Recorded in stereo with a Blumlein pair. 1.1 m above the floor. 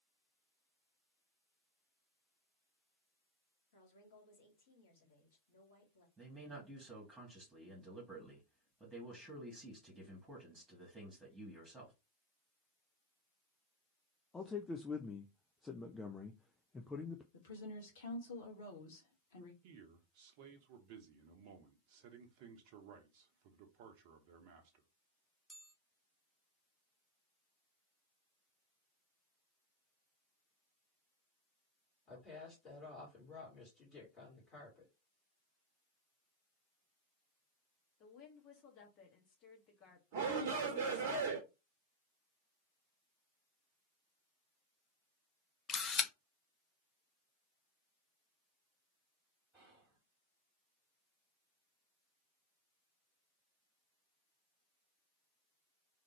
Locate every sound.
3.7 s a woman speaking: 60° left, 2.5 m
6.2 s a man speaking: 10° right, 2 m
14.3 s a man speaking: 15° left, 0.5 m
17.3 s a woman speaking: 65° left, 1.6 m
19.6 s a man speaking: 45° right, 1.0 m
25.5 s a chime: straight ahead, 1.2 m
32.1 s a woman speaking: 25° left, 2.5 m
38.0 s a woman speaking: 35° left, 1.7 m
40.1 s a shout: 50° right, 1.0 m
45.7 s a camera shutter: 25° left, 0.6 m
49.5 s whispering: 30° right, 1.1 m